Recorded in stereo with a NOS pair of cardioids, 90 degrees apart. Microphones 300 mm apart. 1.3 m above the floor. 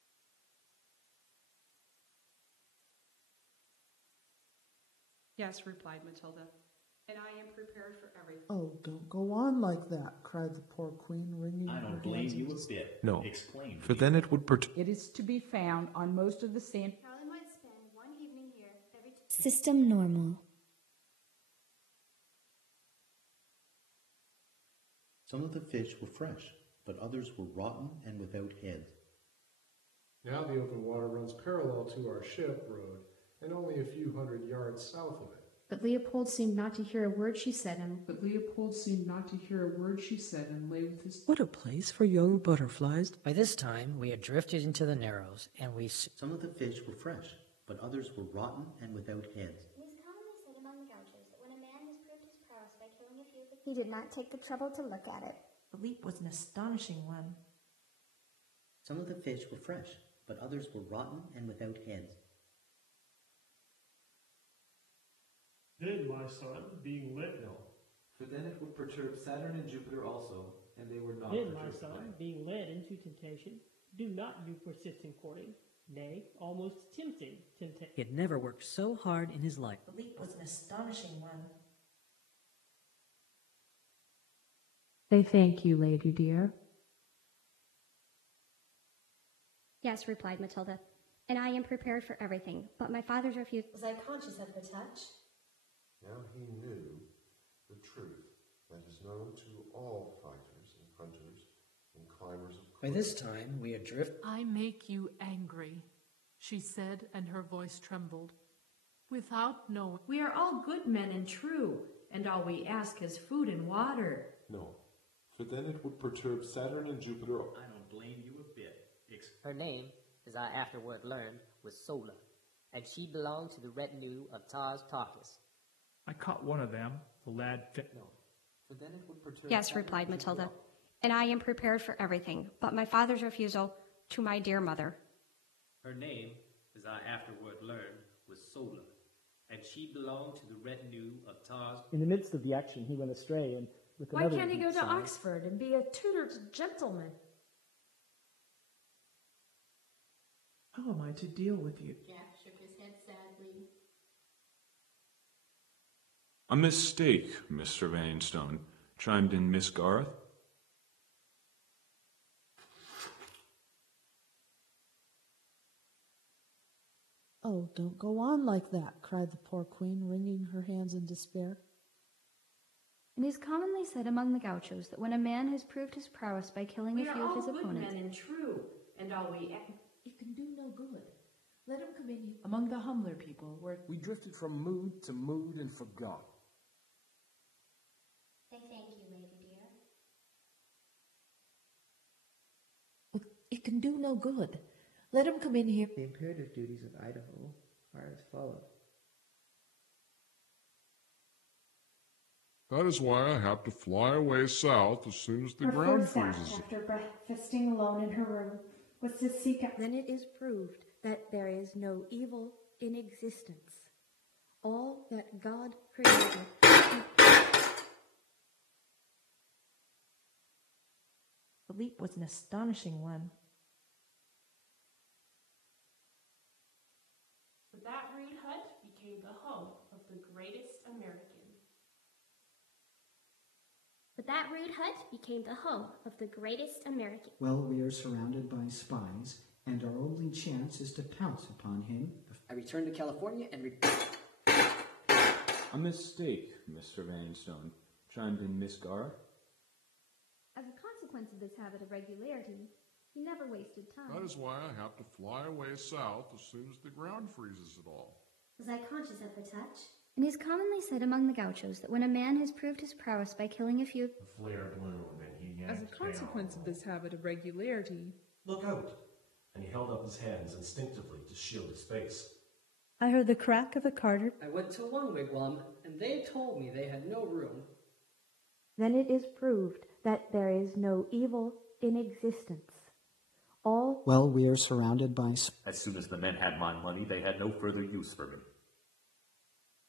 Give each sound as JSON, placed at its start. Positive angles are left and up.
{"t": 5.4, "sound": "a woman speaking", "azimuth_deg": -45, "distance_m": 1.2}
{"t": 8.5, "sound": "a woman speaking", "azimuth_deg": 10, "distance_m": 1.6}
{"t": 11.7, "sound": "a man speaking", "azimuth_deg": 25, "distance_m": 3.5}
{"t": 13.0, "sound": "a man speaking", "azimuth_deg": -50, "distance_m": 0.7}
{"t": 14.8, "sound": "a woman speaking", "azimuth_deg": -70, "distance_m": 0.7}
{"t": 17.0, "sound": "a woman speaking", "azimuth_deg": 60, "distance_m": 4.0}
{"t": 19.3, "sound": "a woman speaking", "azimuth_deg": -25, "distance_m": 0.8}
{"t": 25.3, "sound": "a man speaking", "azimuth_deg": -25, "distance_m": 2.0}
{"t": 30.2, "sound": "a man speaking", "azimuth_deg": -45, "distance_m": 4.5}
{"t": 35.7, "sound": "a woman speaking", "azimuth_deg": 0, "distance_m": 1.9}
{"t": 38.1, "sound": "a woman speaking", "azimuth_deg": 60, "distance_m": 1.9}
{"t": 41.3, "sound": "a woman speaking", "azimuth_deg": -40, "distance_m": 0.6}
{"t": 43.2, "sound": "a man speaking", "azimuth_deg": -55, "distance_m": 0.5}
{"t": 46.2, "sound": "a man speaking", "azimuth_deg": -40, "distance_m": 2.5}
{"t": 49.8, "sound": "a woman speaking", "azimuth_deg": -20, "distance_m": 7.0}
{"t": 53.7, "sound": "a woman speaking", "azimuth_deg": 10, "distance_m": 1.9}
{"t": 55.7, "sound": "a woman speaking", "azimuth_deg": -65, "distance_m": 1.3}
{"t": 58.9, "sound": "a man speaking", "azimuth_deg": -30, "distance_m": 2.5}
{"t": 65.8, "sound": "a man speaking", "azimuth_deg": -25, "distance_m": 7.5}
{"t": 67.4, "sound": "a man speaking", "azimuth_deg": -55, "distance_m": 4.5}
{"t": 71.3, "sound": "a man speaking", "azimuth_deg": -20, "distance_m": 1.4}
{"t": 78.0, "sound": "a man speaking", "azimuth_deg": 40, "distance_m": 0.7}
{"t": 79.9, "sound": "a woman speaking", "azimuth_deg": -35, "distance_m": 7.0}
{"t": 85.1, "sound": "a woman speaking", "azimuth_deg": 50, "distance_m": 0.6}
{"t": 89.8, "sound": "a woman speaking", "azimuth_deg": -35, "distance_m": 0.6}
{"t": 93.7, "sound": "a woman speaking", "azimuth_deg": -20, "distance_m": 7.0}
{"t": 96.0, "sound": "a man speaking", "azimuth_deg": -15, "distance_m": 6.5}
{"t": 102.8, "sound": "a man speaking", "azimuth_deg": 30, "distance_m": 1.6}
{"t": 104.2, "sound": "a woman speaking", "azimuth_deg": -50, "distance_m": 1.0}
{"t": 110.1, "sound": "a woman speaking", "azimuth_deg": 55, "distance_m": 2.5}
{"t": 114.5, "sound": "a man speaking", "azimuth_deg": 20, "distance_m": 3.0}
{"t": 117.5, "sound": "a man speaking", "azimuth_deg": -45, "distance_m": 4.0}
{"t": 119.4, "sound": "a man speaking", "azimuth_deg": -10, "distance_m": 1.3}
{"t": 126.1, "sound": "a man speaking", "azimuth_deg": 45, "distance_m": 1.0}
{"t": 127.9, "sound": "a man speaking", "azimuth_deg": -15, "distance_m": 3.5}
{"t": 129.5, "sound": "a woman speaking", "azimuth_deg": 60, "distance_m": 0.8}
{"t": 135.8, "sound": "a man speaking", "azimuth_deg": 45, "distance_m": 2.5}
{"t": 141.9, "sound": "a man speaking", "azimuth_deg": 10, "distance_m": 0.7}
{"t": 144.1, "sound": "a woman speaking", "azimuth_deg": 70, "distance_m": 1.2}
{"t": 150.7, "sound": "a woman speaking", "azimuth_deg": -45, "distance_m": 1.8}
{"t": 152.0, "sound": "a woman speaking", "azimuth_deg": -20, "distance_m": 7.5}
{"t": 156.5, "sound": "a man speaking", "azimuth_deg": -60, "distance_m": 1.1}
{"t": 162.6, "sound": "a zipper", "azimuth_deg": -45, "distance_m": 2.0}
{"t": 167.4, "sound": "a woman speaking", "azimuth_deg": -15, "distance_m": 0.6}
{"t": 173.2, "sound": "a woman speaking", "azimuth_deg": -5, "distance_m": 1.2}
{"t": 176.9, "sound": "a woman speaking", "azimuth_deg": -50, "distance_m": 5.5}
{"t": 179.7, "sound": "a woman speaking", "azimuth_deg": 35, "distance_m": 3.0}
{"t": 182.4, "sound": "a woman speaking", "azimuth_deg": 0, "distance_m": 2.5}
{"t": 183.9, "sound": "a man speaking", "azimuth_deg": 10, "distance_m": 1.8}
{"t": 188.5, "sound": "a woman speaking", "azimuth_deg": -30, "distance_m": 8.5}
{"t": 193.1, "sound": "a woman speaking", "azimuth_deg": -25, "distance_m": 1.1}
{"t": 196.0, "sound": "a man speaking", "azimuth_deg": -40, "distance_m": 1.4}
{"t": 202.7, "sound": "a man speaking", "azimuth_deg": 40, "distance_m": 0.5}
{"t": 205.6, "sound": "a woman speaking", "azimuth_deg": 25, "distance_m": 3.5}
{"t": 209.8, "sound": "a woman speaking", "azimuth_deg": 35, "distance_m": 1.4}
{"t": 216.0, "sound": "breaking glass", "azimuth_deg": 45, "distance_m": 2.0}
{"t": 221.7, "sound": "a woman speaking", "azimuth_deg": -5, "distance_m": 0.8}
{"t": 227.7, "sound": "a woman speaking", "azimuth_deg": -60, "distance_m": 6.5}
{"t": 234.2, "sound": "a woman speaking", "azimuth_deg": 40, "distance_m": 1.8}
{"t": 237.4, "sound": "a man speaking", "azimuth_deg": 45, "distance_m": 1.9}
{"t": 242.5, "sound": "a man speaking", "azimuth_deg": 0, "distance_m": 3.5}
{"t": 243.8, "sound": "breaking glass", "azimuth_deg": 30, "distance_m": 2.5}
{"t": 245.7, "sound": "a man speaking", "azimuth_deg": -15, "distance_m": 1.4}
{"t": 250.6, "sound": "a woman speaking", "azimuth_deg": 50, "distance_m": 1.4}
{"t": 254.1, "sound": "a man speaking", "azimuth_deg": -65, "distance_m": 1.1}
{"t": 258.6, "sound": "a woman speaking", "azimuth_deg": -40, "distance_m": 3.0}
{"t": 260.2, "sound": "a woman speaking", "azimuth_deg": -35, "distance_m": 1.1}
{"t": 264.2, "sound": "a man speaking", "azimuth_deg": -60, "distance_m": 6.5}
{"t": 265.7, "sound": "a woman speaking", "azimuth_deg": 35, "distance_m": 1.4}
{"t": 268.4, "sound": "a man speaking", "azimuth_deg": -50, "distance_m": 5.5}
{"t": 273.0, "sound": "a woman speaking", "azimuth_deg": 30, "distance_m": 0.7}
{"t": 274.4, "sound": "a man speaking", "azimuth_deg": -30, "distance_m": 4.0}
{"t": 278.8, "sound": "a woman speaking", "azimuth_deg": -5, "distance_m": 0.8}
{"t": 284.1, "sound": "a man speaking", "azimuth_deg": 15, "distance_m": 0.5}
{"t": 285.7, "sound": "a man speaking", "azimuth_deg": 10, "distance_m": 2.0}